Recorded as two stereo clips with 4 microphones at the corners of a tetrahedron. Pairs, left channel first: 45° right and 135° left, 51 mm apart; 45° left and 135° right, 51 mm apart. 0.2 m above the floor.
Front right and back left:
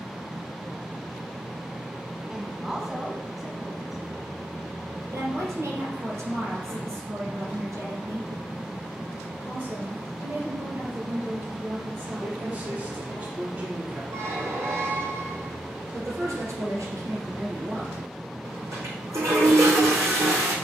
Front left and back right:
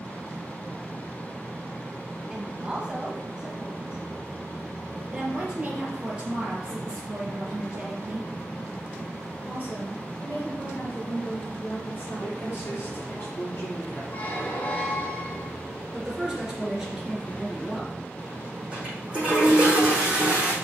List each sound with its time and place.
2.3 s a woman speaking: 160° right, 1.4 m
5.1 s a woman speaking: 155° left, 4 m
9.4 s a woman speaking: 90° left, 3.5 m
12.2 s a man speaking: 90° left, 4.5 m
14.1 s a squeak: 105° left, 2.5 m
15.9 s a woman speaking: 145° left, 3.5 m
18.7 s a toilet flushing: 155° left, 5 m